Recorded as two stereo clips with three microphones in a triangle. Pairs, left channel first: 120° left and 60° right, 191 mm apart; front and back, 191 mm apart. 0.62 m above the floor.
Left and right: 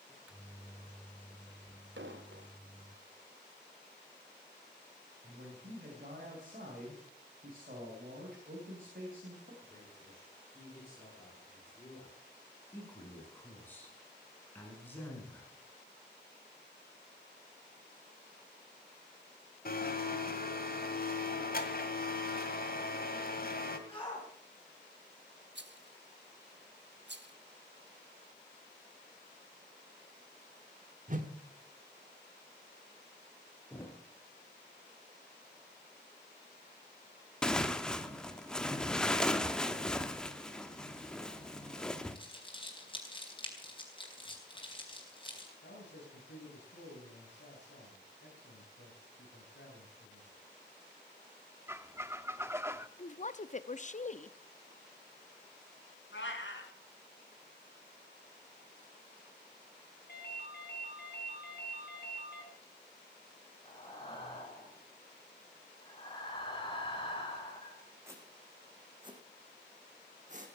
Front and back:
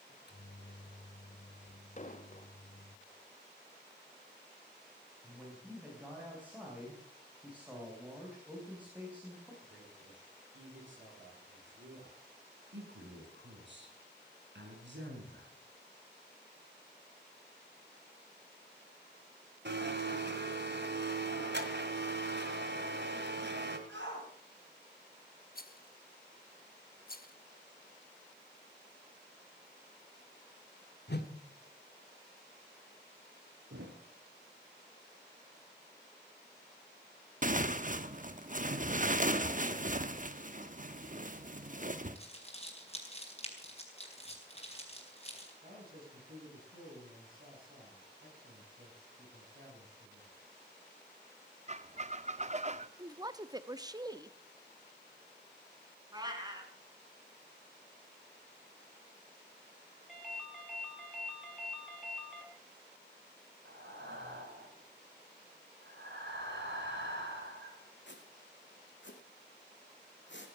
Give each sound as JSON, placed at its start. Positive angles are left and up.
{"t": 0.1, "sound": "a microwave", "azimuth_deg": 25, "distance_m": 1.4}
{"t": 2.0, "sound": "an explosion", "azimuth_deg": -50, "distance_m": 1.5}
{"t": 5.2, "sound": "a man speaking", "azimuth_deg": -100, "distance_m": 4.0}
{"t": 9.6, "sound": "a man speaking", "azimuth_deg": -165, "distance_m": 8.0}
{"t": 12.7, "sound": "a man speaking", "azimuth_deg": -160, "distance_m": 6.0}
{"t": 19.6, "sound": "a blender", "azimuth_deg": 155, "distance_m": 1.7}
{"t": 23.9, "sound": "a shout", "azimuth_deg": -160, "distance_m": 7.5}
{"t": 25.6, "sound": "a rattle", "azimuth_deg": -40, "distance_m": 0.9}
{"t": 31.1, "sound": "a whoosh", "azimuth_deg": -20, "distance_m": 1.3}
{"t": 33.7, "sound": "a thud", "azimuth_deg": -160, "distance_m": 2.0}
{"t": 37.4, "sound": "tearing paper", "azimuth_deg": -155, "distance_m": 0.9}
{"t": 42.1, "sound": "crumpling", "azimuth_deg": 55, "distance_m": 4.5}
{"t": 45.6, "sound": "a man speaking", "azimuth_deg": 140, "distance_m": 3.5}
{"t": 51.7, "sound": "a squeak", "azimuth_deg": -135, "distance_m": 0.6}
{"t": 53.0, "sound": "a woman speaking", "azimuth_deg": 125, "distance_m": 0.6}
{"t": 56.1, "sound": "a cat meowing", "azimuth_deg": 110, "distance_m": 2.5}
{"t": 60.1, "sound": "a ringtone", "azimuth_deg": 90, "distance_m": 5.0}
{"t": 63.6, "sound": "breathing", "azimuth_deg": 180, "distance_m": 3.0}
{"t": 68.1, "sound": "footsteps", "azimuth_deg": 15, "distance_m": 3.0}